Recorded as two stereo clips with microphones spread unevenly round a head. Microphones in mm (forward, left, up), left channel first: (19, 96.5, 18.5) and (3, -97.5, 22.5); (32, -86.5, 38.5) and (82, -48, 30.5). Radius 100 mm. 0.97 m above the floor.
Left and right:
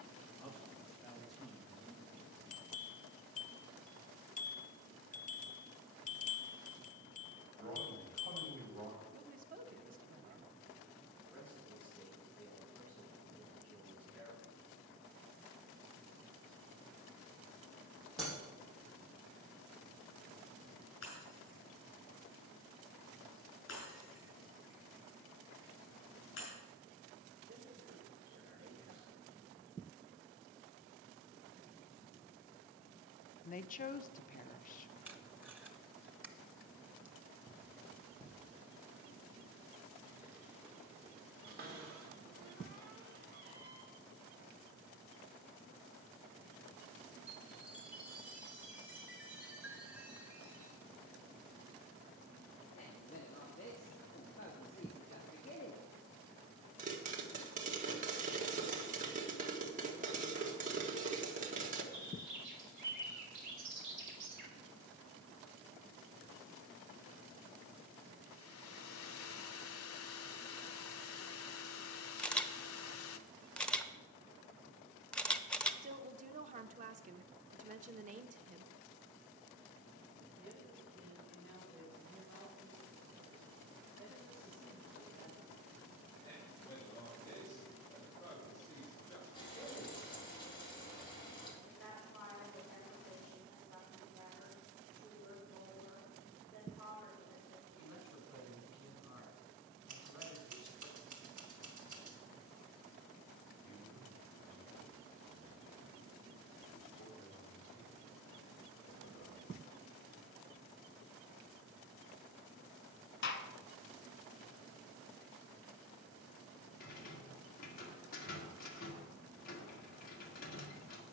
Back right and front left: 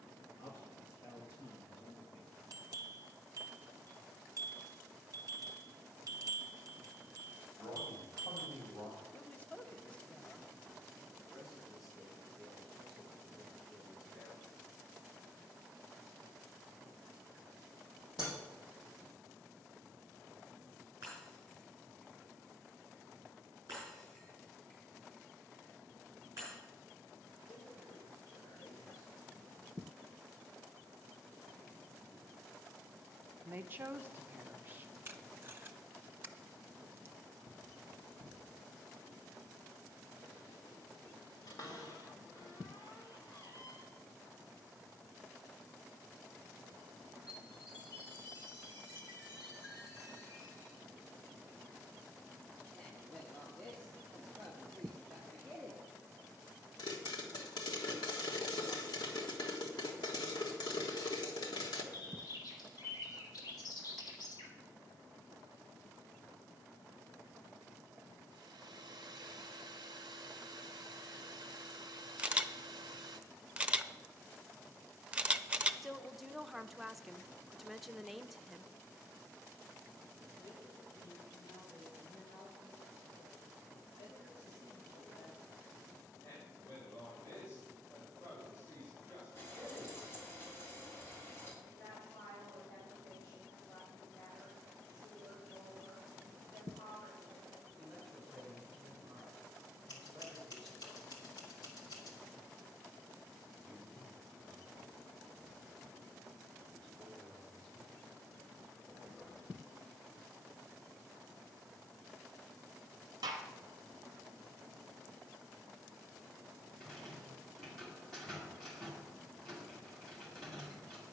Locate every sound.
0.4 s a man speaking: 175° left, 1.8 m
2.5 s a bell: 50° left, 1.0 m
7.6 s a man speaking: 150° right, 5 m
9.1 s a man speaking: 75° right, 1.1 m
11.2 s a man speaking: 175° right, 6.5 m
18.2 s breaking glass: 175° left, 5 m
21.0 s breaking glass: 115° left, 5.5 m
27.5 s a man speaking: 140° right, 2.5 m
33.4 s a woman speaking: 65° left, 0.5 m
35.0 s tape being pulled: 15° right, 0.9 m
37.5 s cutlery clinking: 175° right, 1.6 m
41.5 s a cupboard door: 140° right, 2.5 m
47.3 s a chime: straight behind, 1.8 m
52.8 s a man speaking: 140° left, 1.5 m
56.8 s a pop: 150° right, 1.4 m
61.9 s a bird: 145° right, 3 m
68.3 s a hair dryer: 70° left, 0.6 m
72.2 s a camera shutter: 10° left, 0.8 m
75.8 s a woman speaking: 45° right, 0.8 m
80.4 s a man speaking: 175° right, 5 m
86.2 s a man speaking: 160° left, 4.5 m
89.3 s frying: 150° left, 2 m
91.6 s a woman speaking: 170° left, 3.5 m
97.8 s a man speaking: 115° left, 4.5 m
99.9 s scissors: 145° right, 2.5 m
103.6 s a man speaking: 130° left, 2.5 m
108.9 s knocking: 130° left, 3 m
113.2 s a gunshot: 70° left, 1.2 m
116.8 s a rattle: 130° left, 1.7 m